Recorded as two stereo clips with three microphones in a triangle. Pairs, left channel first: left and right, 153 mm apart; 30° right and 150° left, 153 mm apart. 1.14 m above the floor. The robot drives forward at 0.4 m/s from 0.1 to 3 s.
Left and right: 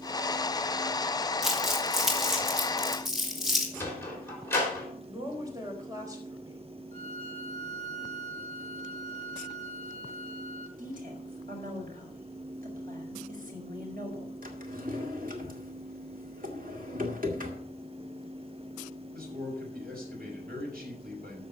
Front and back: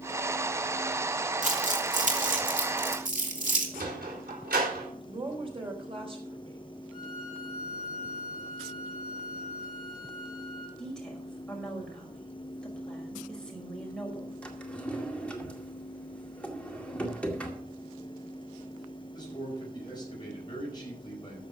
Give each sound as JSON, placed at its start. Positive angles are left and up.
{"t": 1.4, "sound": "crumpling", "azimuth_deg": -175, "distance_m": 2.5}
{"t": 3.8, "sound": "a sliding door", "azimuth_deg": 165, "distance_m": 4.0}
{"t": 5.1, "sound": "a woman speaking", "azimuth_deg": -155, "distance_m": 4.5}
{"t": 6.9, "sound": "a violin", "azimuth_deg": -125, "distance_m": 4.0}
{"t": 10.8, "sound": "a woman speaking", "azimuth_deg": -115, "distance_m": 5.0}
{"t": 14.4, "sound": "a drawer", "azimuth_deg": -110, "distance_m": 2.0}
{"t": 19.1, "sound": "a man speaking", "azimuth_deg": -95, "distance_m": 5.0}